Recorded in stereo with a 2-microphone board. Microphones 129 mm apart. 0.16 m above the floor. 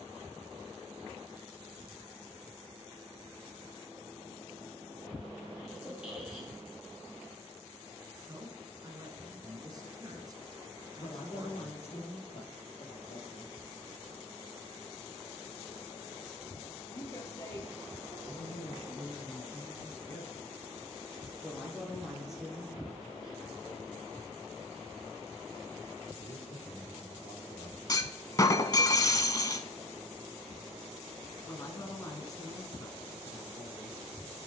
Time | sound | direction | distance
5.6 | a squeak | 10° right (ahead or behind) | 2 m
8.3 | a man speaking | 30° right (ahead or behind) | 1.9 m
11.0 | a woman speaking | 55° left (ahead or behind) | 3.5 m
16.9 | a woman speaking | 25° left (ahead or behind) | 3.5 m
18.3 | a woman speaking | 25° left (ahead or behind) | 1.7 m
21.4 | a woman speaking | 5° right (ahead or behind) | 2.5 m
26.2 | a man speaking | 55° left (ahead or behind) | 3.5 m
27.9 | a clunk | 30° left (ahead or behind) | 0.7 m
31.5 | a woman speaking | 30° left (ahead or behind) | 1.4 m